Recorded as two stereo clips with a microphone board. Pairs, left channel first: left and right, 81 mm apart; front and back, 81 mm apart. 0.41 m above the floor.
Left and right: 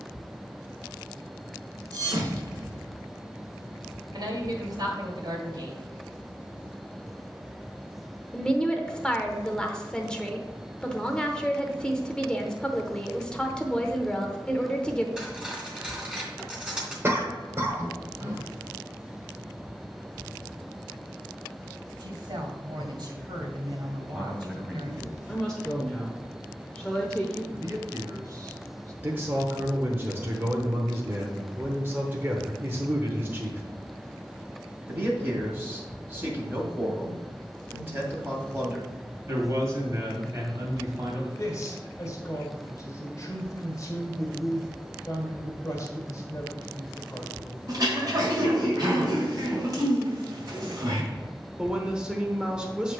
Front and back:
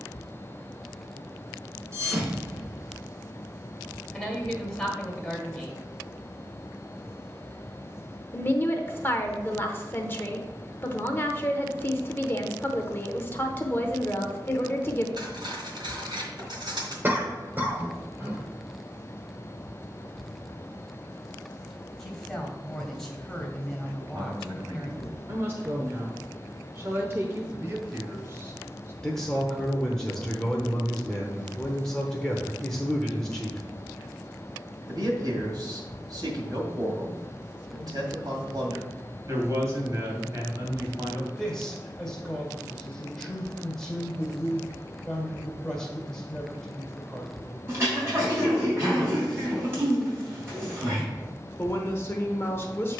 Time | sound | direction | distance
1.9 | a thud | 125° right | 2.5 m
4.1 | a woman speaking | 90° right | 1.9 m
8.3 | a woman speaking | 25° left | 0.9 m
15.2 | cutlery clinking | 170° right | 1.9 m
17.0 | a cough | 130° right | 1.5 m
22.0 | a woman speaking | 85° right | 1.9 m
24.0 | a man speaking | 165° right | 2.5 m
25.3 | a woman speaking | 160° left | 0.9 m
27.5 | a man speaking | 130° right | 1.5 m
29.0 | a man speaking | 75° right | 0.9 m
34.9 | a man speaking | 150° right | 2.5 m
39.3 | a man speaking | 135° right | 2.5 m
41.4 | a man speaking | 80° left | 1.8 m
47.7 | throat clearing | 125° right | 3 m
51.6 | a woman speaking | 20° right | 1.0 m